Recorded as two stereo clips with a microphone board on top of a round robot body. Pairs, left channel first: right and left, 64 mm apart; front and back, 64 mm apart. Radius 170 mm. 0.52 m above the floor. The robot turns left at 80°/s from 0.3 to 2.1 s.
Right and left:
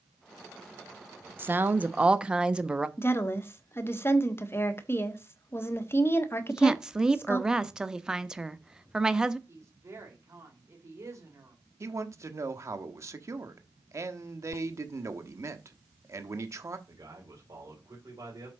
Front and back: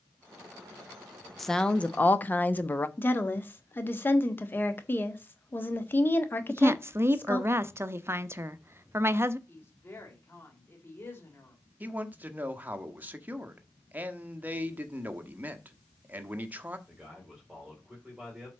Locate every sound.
1.4 s a woman speaking: 85° left, 1.1 m; by 2.9 s 30° left, 1.1 m
3.0 s a woman speaking: 50° right, 1.6 m
6.5 s a woman speaking: 160° left, 0.9 m
9.5 s a woman speaking: 50° left, 3.5 m
11.8 s a man speaking: 120° left, 1.3 m
16.9 s a man speaking: 100° left, 3.5 m